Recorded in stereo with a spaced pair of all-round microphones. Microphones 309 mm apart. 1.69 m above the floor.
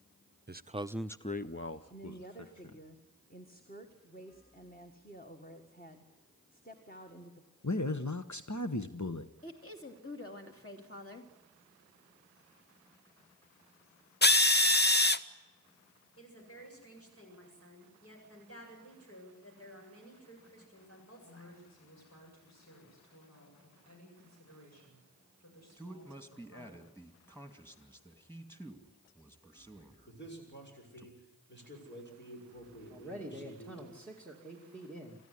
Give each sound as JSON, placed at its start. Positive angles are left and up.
{"t": 0.5, "sound": "a man speaking", "side_deg": -35, "distance_m": 0.7}
{"t": 1.9, "sound": "a woman speaking", "side_deg": 30, "distance_m": 1.9}
{"t": 7.6, "sound": "a man speaking", "side_deg": 65, "distance_m": 1.0}
{"t": 9.4, "sound": "a woman speaking", "side_deg": 45, "distance_m": 3.0}
{"t": 14.2, "sound": "a drill", "side_deg": 35, "distance_m": 0.6}
{"t": 16.2, "sound": "a woman speaking", "side_deg": 45, "distance_m": 7.5}
{"t": 21.2, "sound": "a woman speaking", "side_deg": 60, "distance_m": 8.0}
{"t": 25.8, "sound": "a man speaking", "side_deg": 5, "distance_m": 2.5}
{"t": 30.1, "sound": "a man speaking", "side_deg": 35, "distance_m": 7.0}
{"t": 32.9, "sound": "a man speaking", "side_deg": 5, "distance_m": 2.5}